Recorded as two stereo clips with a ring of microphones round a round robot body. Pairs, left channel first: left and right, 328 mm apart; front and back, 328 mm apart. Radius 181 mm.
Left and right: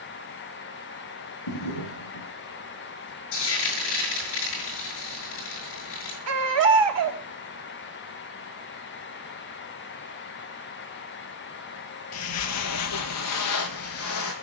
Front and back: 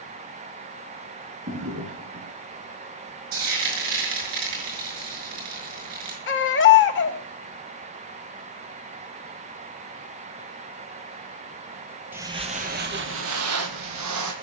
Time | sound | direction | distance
1.5 | a drawer | 120° left | 4 m
3.3 | frying | 145° left | 6 m
6.3 | a baby crying | 55° right | 3.5 m
12.1 | footsteps | 100° left | 1.0 m